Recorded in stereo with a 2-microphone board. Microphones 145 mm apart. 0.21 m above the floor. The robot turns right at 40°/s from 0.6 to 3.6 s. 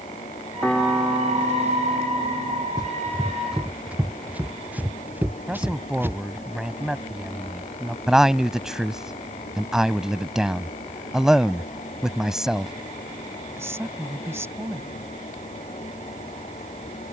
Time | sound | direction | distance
0.6 | a piano | 175° left | ?
2.8 | running footsteps | 25° left (ahead or behind) | ?
5.5 | a man speaking | 5° right (ahead or behind) | ?
8.1 | a man speaking | 5° right (ahead or behind) | ?
13.6 | a woman speaking | 20° right (ahead or behind) | ?